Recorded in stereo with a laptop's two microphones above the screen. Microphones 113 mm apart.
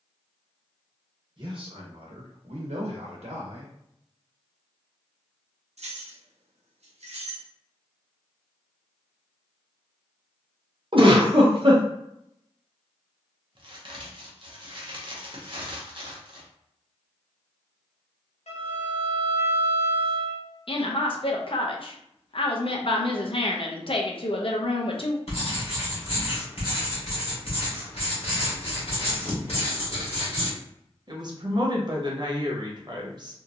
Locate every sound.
1.4 s a man speaking: 45° right (ahead or behind), 1.0 m; by 3.8 s 70° right (ahead or behind), 1.3 m
5.8 s keys jangling: 70° right (ahead or behind), 0.7 m
10.9 s a giggle: 50° right (ahead or behind), 0.7 m
13.6 s a crack: 50° right (ahead or behind), 0.7 m
18.5 s a violin: 70° left (ahead or behind), 0.6 m
20.7 s a woman speaking: 55° left (ahead or behind), 0.7 m
25.3 s writing: 60° left (ahead or behind), 1.2 m
31.1 s a woman speaking: 40° right (ahead or behind), 1.0 m